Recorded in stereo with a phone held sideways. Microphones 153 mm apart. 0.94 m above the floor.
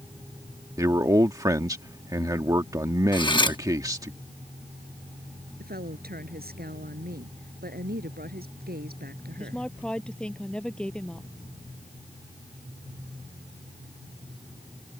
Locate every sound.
0.8 s a man speaking: 25° right (ahead or behind)
3.1 s cutlery clinking: 30° left (ahead or behind)
5.6 s a woman speaking: 85° right
9.4 s a woman speaking: 5° left (ahead or behind)